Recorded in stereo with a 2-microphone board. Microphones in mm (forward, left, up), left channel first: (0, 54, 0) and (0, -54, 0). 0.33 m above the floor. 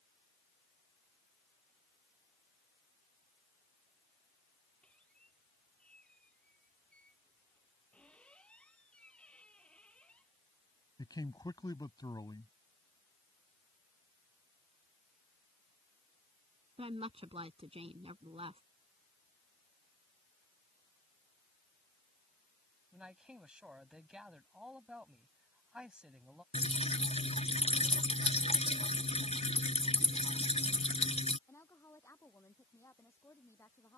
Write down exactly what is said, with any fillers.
It came quickly but thoroughly. I'm much obliged to Jane, nevertheless. When I came ashore, they gathered all about me, I sitting alone. An alcoholic apple woman picked me up and escorted me back to the hospital.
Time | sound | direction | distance
4.8 | a squeak | 10° left (ahead or behind) | ?
11.0 | a man speaking | 35° left (ahead or behind) | ?
16.8 | a woman speaking | 65° right (ahead or behind) | ?
22.9 | a man speaking | 10° right (ahead or behind) | ?
26.5 | dripping | 75° left (ahead or behind) | ?
31.5 | a woman speaking | 25° left (ahead or behind) | ?